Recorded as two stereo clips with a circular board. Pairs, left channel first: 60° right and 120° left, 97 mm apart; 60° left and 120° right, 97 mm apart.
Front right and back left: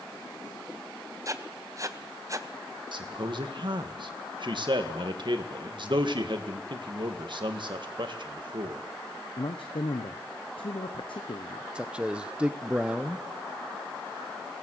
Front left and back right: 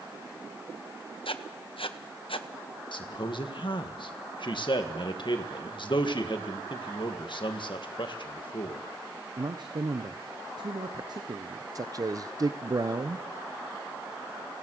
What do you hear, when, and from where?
1.2 s writing: 70° left, 0.9 m
2.9 s a man speaking: 90° left, 1.7 m
9.4 s a man speaking: 80° right, 1.0 m
11.8 s a man speaking: 165° right, 0.7 m